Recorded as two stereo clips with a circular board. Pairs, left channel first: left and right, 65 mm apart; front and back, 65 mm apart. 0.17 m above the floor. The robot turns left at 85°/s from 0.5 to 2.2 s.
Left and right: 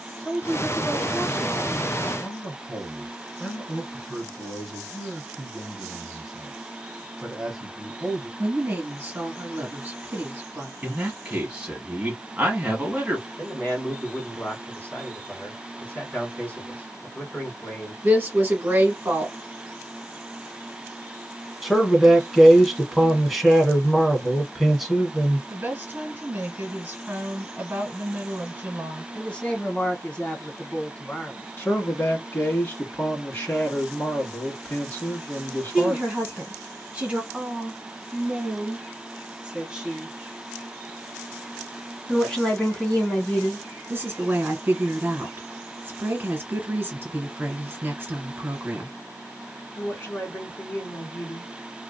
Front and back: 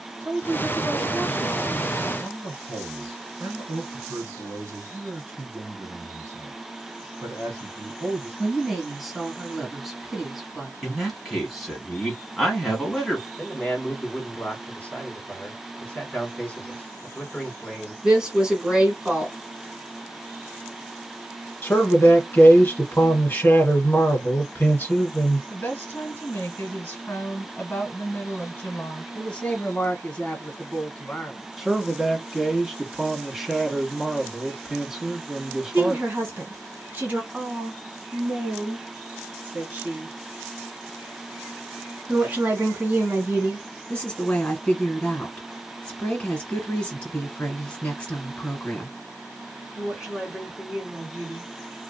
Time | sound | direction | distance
0.2 | a woman speaking | 160° left | 1.1 m
2.2 | a man speaking | 170° right | 1.4 m
8.4 | a woman speaking | 95° right | 1.3 m
10.8 | a man speaking | 90° right | 1.1 m
13.4 | a man speaking | 50° left | 2.0 m
18.0 | a woman speaking | 110° right | 1.2 m
21.6 | a man speaking | 5° right | 1.2 m
25.5 | a woman speaking | 50° right | 1.6 m
29.1 | a man speaking | 45° left | 1.1 m
31.6 | a man speaking | 105° left | 1.5 m
35.7 | a woman speaking | 145° right | 1.9 m
37.3 | a woman speaking | 150° right | 1.1 m
42.1 | a woman speaking | 155° left | 1.3 m
43.9 | a woman speaking | 60° right | 1.5 m
49.8 | a woman speaking | 105° left | 2 m